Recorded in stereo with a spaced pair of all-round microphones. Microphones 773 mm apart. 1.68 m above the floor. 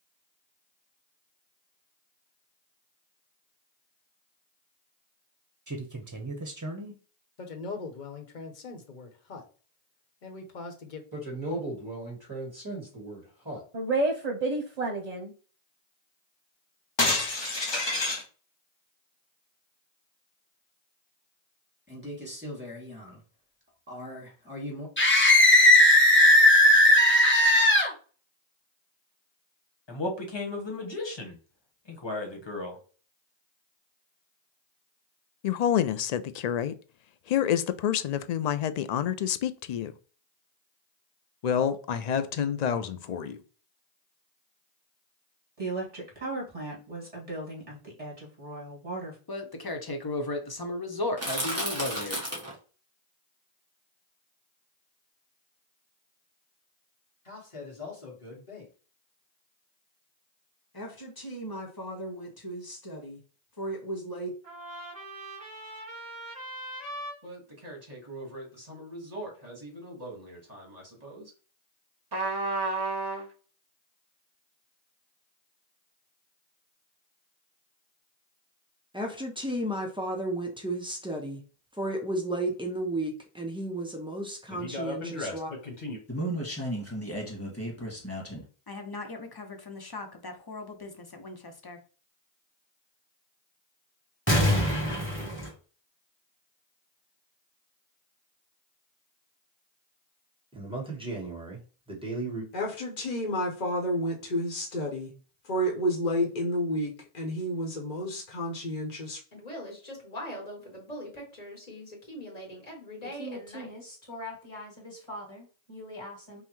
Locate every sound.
5.7 s a man speaking: 25° right (ahead or behind), 0.5 m
7.4 s a man speaking: 75° left (ahead or behind), 1.0 m
11.1 s a man speaking: 30° right (ahead or behind), 2.5 m
13.7 s a woman speaking: 55° right (ahead or behind), 0.8 m
17.0 s breaking glass: 35° left (ahead or behind), 1.0 m
21.9 s a man speaking: 15° right (ahead or behind), 2 m
25.0 s a scream: 15° left (ahead or behind), 1.1 m
29.9 s a man speaking: 35° left (ahead or behind), 1.1 m
35.4 s a woman speaking: 65° left (ahead or behind), 0.5 m
41.4 s a woman speaking: 65° left (ahead or behind), 0.6 m
45.6 s a woman speaking: 45° right (ahead or behind), 2.0 m
49.3 s a man speaking: 30° left (ahead or behind), 0.8 m
51.2 s crushing: 20° right (ahead or behind), 1.1 m
57.2 s a man speaking: 40° left (ahead or behind), 1.6 m
60.7 s a woman speaking: 30° left (ahead or behind), 1.5 m
64.4 s a trumpet: 45° right (ahead or behind), 2 m
67.2 s a man speaking: 55° right (ahead or behind), 1.7 m
72.1 s a trumpet: 35° right (ahead or behind), 0.6 m
78.9 s a woman speaking: 5° right (ahead or behind), 0.5 m
84.5 s a man speaking: 75° left (ahead or behind), 1.2 m
86.1 s a man speaking: 20° left (ahead or behind), 1.6 m
88.7 s a woman speaking: 30° left (ahead or behind), 0.7 m
94.3 s an explosion: 15° left (ahead or behind), 1.7 m
100.5 s a man speaking: 5° right (ahead or behind), 1.2 m
102.5 s a woman speaking: 70° left (ahead or behind), 1.0 m
109.3 s a woman speaking: 55° left (ahead or behind), 1.7 m
113.0 s a woman speaking: 35° left (ahead or behind), 2.0 m